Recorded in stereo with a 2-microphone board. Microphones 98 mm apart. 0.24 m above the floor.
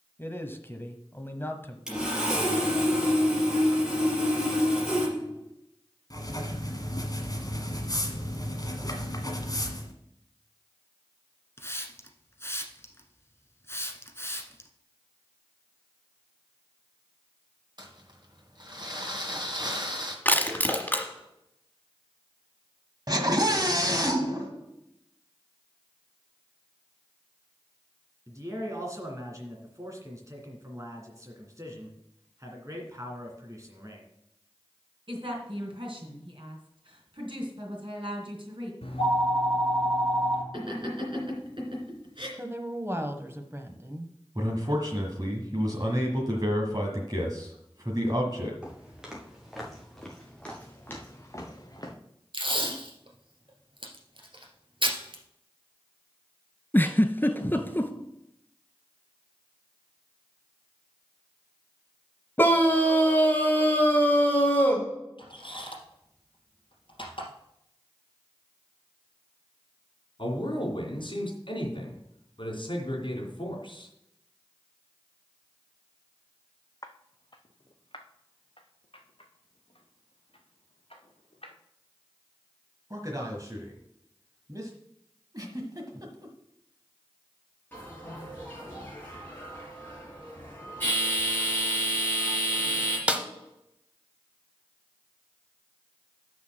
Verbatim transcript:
It is, Kitty, only not to... The Dieri also imagine that the foreskins taken from lads at circumcision have a great power of producing rain. Is that the impression, he asked, produced by what I allowed you to read? So there were Wilders of Brandon. But unfortunately, he was unable to verify the guess for the object. A whirlwind seems anything but a segregative force. Crocodile shooting. Miss...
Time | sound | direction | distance
0.2 | a man speaking | 25° left (ahead or behind) | 1.1 m
1.9 | sawing | 10° right (ahead or behind) | 4 m
6.1 | writing | 40° left (ahead or behind) | 1.3 m
11.6 | a hiss | 25° left (ahead or behind) | 1.1 m
17.8 | crumpling | 45° right (ahead or behind) | 1.9 m
20.2 | crushing | 20° left (ahead or behind) | 1.3 m
23.1 | a scream | 40° right (ahead or behind) | 1.5 m
28.3 | a man speaking | 35° right (ahead or behind) | 2.5 m
35.1 | a woman speaking | 60° right (ahead or behind) | 3 m
38.8 | a phone ringing | 75° left (ahead or behind) | 2.5 m
40.5 | laughter | 60° right (ahead or behind) | 3.5 m
42.4 | a woman speaking | 25° right (ahead or behind) | 1.1 m
44.4 | a man speaking | 40° right (ahead or behind) | 1.4 m
48.6 | footsteps | 10° right (ahead or behind) | 3.5 m
52.3 | tape being pulled | 60° right (ahead or behind) | 1.7 m
56.7 | a giggle | 20° left (ahead or behind) | 0.7 m
62.4 | a scream | 20° left (ahead or behind) | 1.2 m
65.2 | a squeak | 60° left (ahead or behind) | 3 m
70.2 | a man speaking | 60° left (ahead or behind) | 3 m
76.8 | footsteps | 40° left (ahead or behind) | 0.9 m
82.9 | a man speaking | 35° right (ahead or behind) | 1.4 m
85.3 | a giggle | 40° right (ahead or behind) | 1.4 m
87.7 | a bell | 20° left (ahead or behind) | 5 m
93.1 | a snare drum | 10° right (ahead or behind) | 0.9 m